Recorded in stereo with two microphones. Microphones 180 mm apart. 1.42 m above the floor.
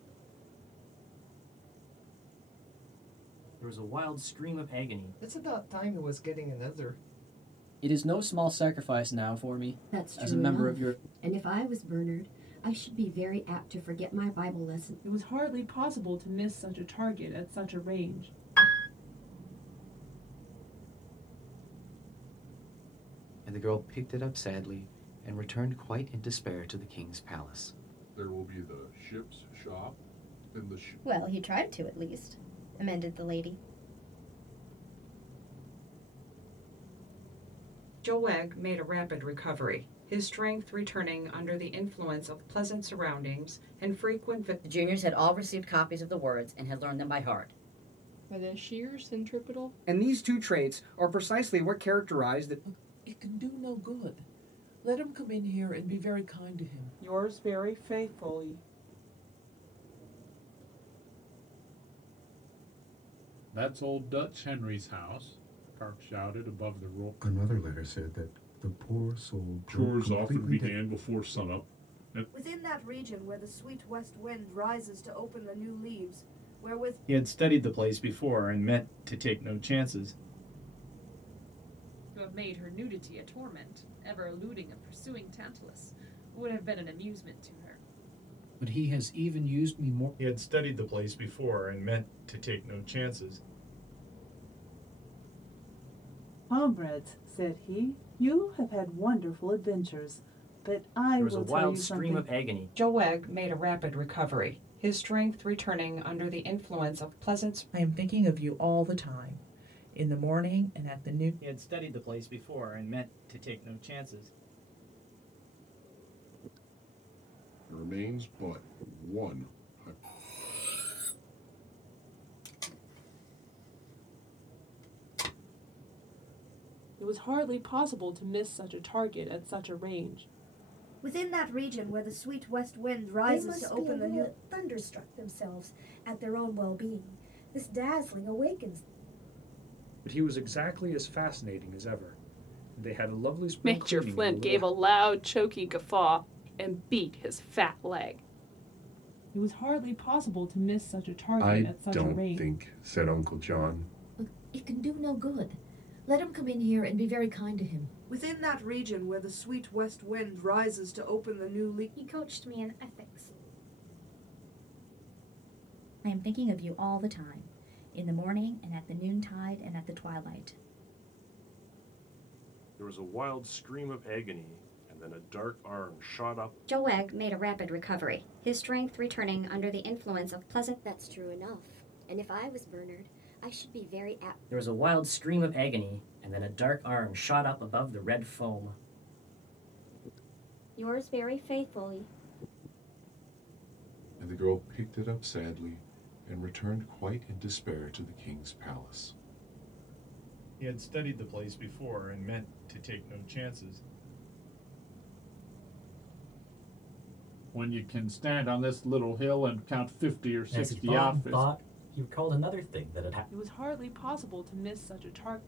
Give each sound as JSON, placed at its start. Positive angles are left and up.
{"t": 3.6, "sound": "a man speaking", "side_deg": -25, "distance_m": 1.3}
{"t": 5.2, "sound": "a woman speaking", "side_deg": -25, "distance_m": 1.4}
{"t": 7.8, "sound": "a man speaking", "side_deg": -25, "distance_m": 0.7}
{"t": 9.9, "sound": "a woman speaking", "side_deg": -85, "distance_m": 1.4}
{"t": 15.0, "sound": "a woman speaking", "side_deg": -55, "distance_m": 1.1}
{"t": 18.6, "sound": "a piano", "side_deg": 10, "distance_m": 1.4}
{"t": 23.5, "sound": "a man speaking", "side_deg": 5, "distance_m": 0.8}
{"t": 28.1, "sound": "a man speaking", "side_deg": -65, "distance_m": 1.0}
{"t": 31.1, "sound": "a woman speaking", "side_deg": -50, "distance_m": 0.8}
{"t": 38.0, "sound": "a woman speaking", "side_deg": -85, "distance_m": 1.1}
{"t": 44.6, "sound": "a woman speaking", "side_deg": -55, "distance_m": 0.7}
{"t": 48.3, "sound": "a woman speaking", "side_deg": -35, "distance_m": 0.7}
{"t": 49.9, "sound": "a man speaking", "side_deg": -70, "distance_m": 0.9}
{"t": 52.6, "sound": "a woman speaking", "side_deg": -50, "distance_m": 0.7}
{"t": 57.0, "sound": "a woman speaking", "side_deg": -20, "distance_m": 1.1}
{"t": 63.5, "sound": "a man speaking", "side_deg": -65, "distance_m": 0.6}
{"t": 67.2, "sound": "a man speaking", "side_deg": -25, "distance_m": 1.4}
{"t": 69.7, "sound": "a man speaking", "side_deg": -75, "distance_m": 1.5}
{"t": 72.3, "sound": "a woman speaking", "side_deg": -40, "distance_m": 1.4}
{"t": 77.1, "sound": "a man speaking", "side_deg": -75, "distance_m": 1.1}
{"t": 82.2, "sound": "a woman speaking", "side_deg": -70, "distance_m": 0.9}
{"t": 88.6, "sound": "a man speaking", "side_deg": -50, "distance_m": 1.0}
{"t": 90.2, "sound": "a man speaking", "side_deg": -85, "distance_m": 1.1}
{"t": 96.5, "sound": "a woman speaking", "side_deg": 25, "distance_m": 0.6}
{"t": 101.2, "sound": "a man speaking", "side_deg": 0, "distance_m": 0.8}
{"t": 102.8, "sound": "a woman speaking", "side_deg": -35, "distance_m": 1.4}
{"t": 107.7, "sound": "a woman speaking", "side_deg": -55, "distance_m": 0.7}
{"t": 111.4, "sound": "a man speaking", "side_deg": -70, "distance_m": 0.8}
{"t": 117.7, "sound": "a man speaking", "side_deg": -75, "distance_m": 1.1}
{"t": 120.0, "sound": "cutlery clinking", "side_deg": -55, "distance_m": 0.9}
{"t": 122.5, "sound": "tape being pulled", "side_deg": 20, "distance_m": 1.0}
{"t": 127.0, "sound": "a woman speaking", "side_deg": -25, "distance_m": 0.6}
{"t": 131.0, "sound": "a woman speaking", "side_deg": -40, "distance_m": 1.0}
{"t": 133.3, "sound": "a woman speaking", "side_deg": -50, "distance_m": 1.3}
{"t": 140.1, "sound": "a man speaking", "side_deg": -55, "distance_m": 0.6}
{"t": 143.6, "sound": "a woman speaking", "side_deg": 0, "distance_m": 0.5}
{"t": 149.3, "sound": "a woman speaking", "side_deg": 45, "distance_m": 1.0}
{"t": 151.4, "sound": "a man speaking", "side_deg": -60, "distance_m": 0.7}
{"t": 154.2, "sound": "a woman speaking", "side_deg": -60, "distance_m": 1.3}
{"t": 158.1, "sound": "a woman speaking", "side_deg": -75, "distance_m": 1.0}
{"t": 162.0, "sound": "a woman speaking", "side_deg": -70, "distance_m": 1.1}
{"t": 166.0, "sound": "a woman speaking", "side_deg": -55, "distance_m": 0.7}
{"t": 172.8, "sound": "a man speaking", "side_deg": 5, "distance_m": 0.7}
{"t": 176.7, "sound": "a woman speaking", "side_deg": -70, "distance_m": 0.7}
{"t": 180.8, "sound": "a woman speaking", "side_deg": -55, "distance_m": 0.6}
{"t": 184.5, "sound": "a man speaking", "side_deg": -60, "distance_m": 1.1}
{"t": 190.8, "sound": "a woman speaking", "side_deg": 35, "distance_m": 0.8}
{"t": 194.2, "sound": "a man speaking", "side_deg": -80, "distance_m": 0.9}
{"t": 200.6, "sound": "a man speaking", "side_deg": -45, "distance_m": 1.2}
{"t": 207.5, "sound": "a man speaking", "side_deg": -20, "distance_m": 0.7}
{"t": 210.5, "sound": "a man speaking", "side_deg": -40, "distance_m": 1.4}
{"t": 213.3, "sound": "a woman speaking", "side_deg": -5, "distance_m": 0.7}